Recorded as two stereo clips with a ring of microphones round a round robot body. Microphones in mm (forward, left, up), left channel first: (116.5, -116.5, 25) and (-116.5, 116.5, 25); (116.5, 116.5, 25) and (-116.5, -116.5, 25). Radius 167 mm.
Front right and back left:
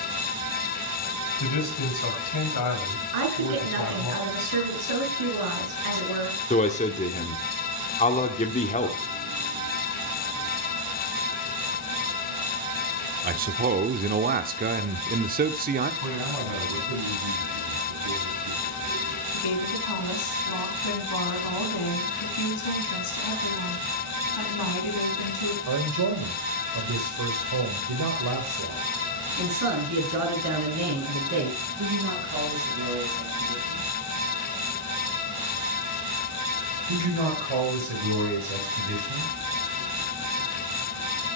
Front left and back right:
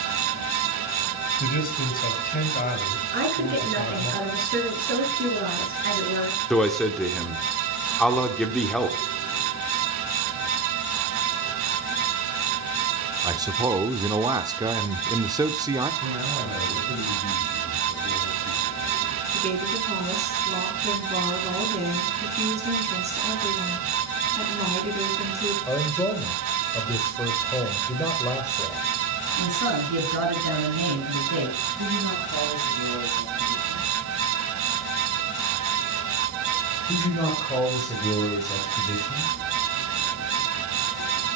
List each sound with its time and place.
1.4 s a man speaking: 20° right, 3 m
3.1 s a woman speaking: 160° left, 6.5 m
6.5 s a man speaking: 40° right, 1.4 m
13.2 s a man speaking: 160° left, 0.8 m
16.0 s a man speaking: 150° left, 4.5 m
19.3 s a woman speaking: 65° right, 4.5 m
25.7 s a man speaking: 125° left, 2 m
29.4 s a man speaking: straight behind, 7 m
31.8 s a man speaking: 175° left, 9 m
36.9 s a man speaking: 125° left, 6.5 m